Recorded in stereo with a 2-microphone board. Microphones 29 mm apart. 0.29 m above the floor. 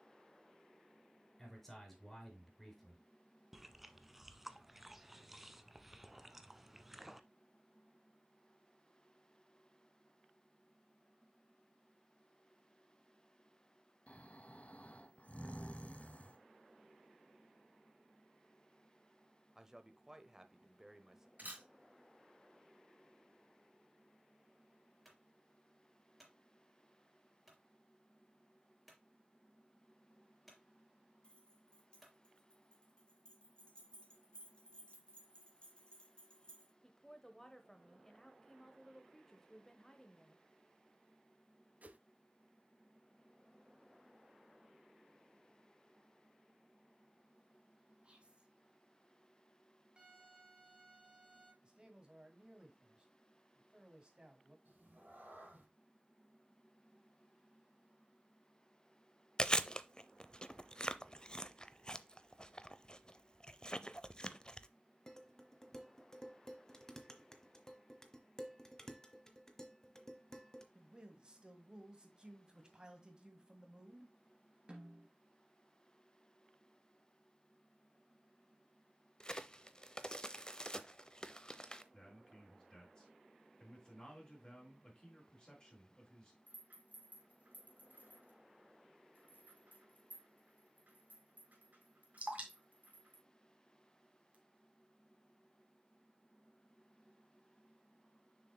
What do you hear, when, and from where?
1.4 s a man speaking: 5° left (ahead or behind), 5 m
3.5 s chewing: 5° right (ahead or behind), 0.7 m
14.1 s snoring: 45° left (ahead or behind), 1.0 m
19.6 s a man speaking: 15° right (ahead or behind), 0.9 m
21.4 s a camera shutter: 65° right (ahead or behind), 4 m
25.1 s a clunk: 5° right (ahead or behind), 4 m
31.2 s keys jangling: 30° left (ahead or behind), 2.5 m
36.8 s a woman speaking: 15° left (ahead or behind), 1.0 m
41.8 s a whoosh: 55° right (ahead or behind), 0.7 m
48.0 s whispering: 35° right (ahead or behind), 2 m
50.0 s a violin: 30° right (ahead or behind), 2 m
51.6 s a man speaking: 30° right (ahead or behind), 2 m
54.6 s a cat meowing: 80° right, 4 m
59.4 s chewing: 25° left (ahead or behind), 0.6 m
65.1 s dishes clattering: 15° left (ahead or behind), 1.1 m
70.8 s a man speaking: 30° right (ahead or behind), 2.0 m
74.7 s a snare drum: 35° right (ahead or behind), 2.5 m
79.2 s a crack: 25° left (ahead or behind), 0.8 m
81.9 s a man speaking: 20° left (ahead or behind), 3.5 m
86.5 s a rattle: 60° right (ahead or behind), 4.5 m
92.2 s dripping: 50° right (ahead or behind), 2.5 m